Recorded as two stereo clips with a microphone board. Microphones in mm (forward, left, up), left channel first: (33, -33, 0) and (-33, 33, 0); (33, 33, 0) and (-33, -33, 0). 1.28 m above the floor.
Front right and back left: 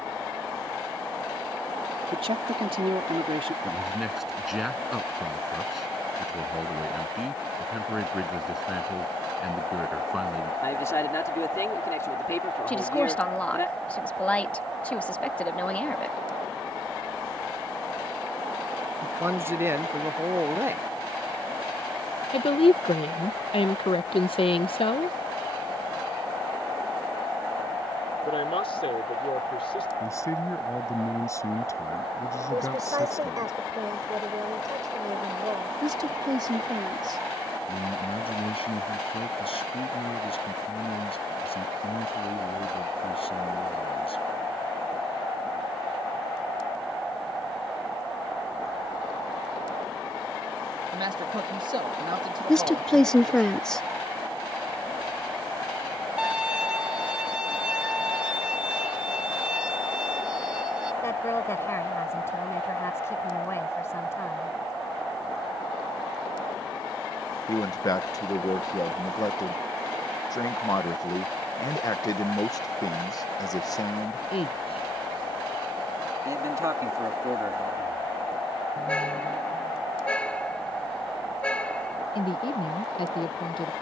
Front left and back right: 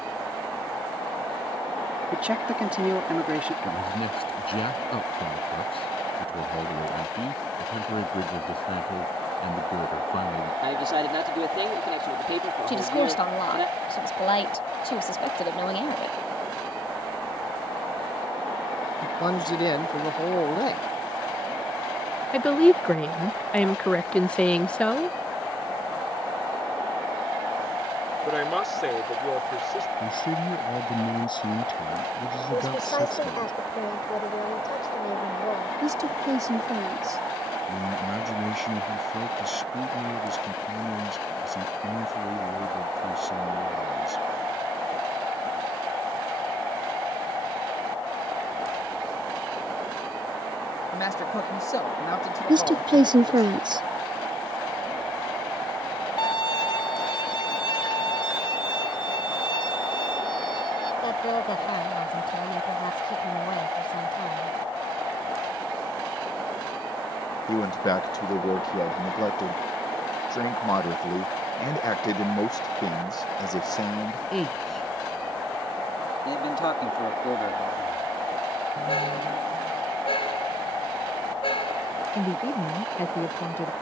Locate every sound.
2.1 s a man speaking: 150° left
3.6 s a man speaking: 50° left
10.6 s a man speaking: 105° right
12.7 s a woman speaking: 30° left
19.0 s a man speaking: 75° left
22.3 s a woman speaking: 30° right
28.2 s a woman speaking: 45° right
30.0 s a man speaking: 15° left
32.5 s a woman speaking: 85° left
35.8 s a woman speaking: 175° left
37.7 s a man speaking: 45° right
50.9 s a man speaking: 100° left
52.5 s a woman speaking: 125° right
56.2 s a violin: 55° left
61.0 s a woman speaking: 15° left
67.5 s a man speaking: 5° left
74.3 s a woman speaking: 40° right
76.2 s a man speaking: 80° left
78.8 s a car horn: 35° left
82.2 s a woman speaking: 15° right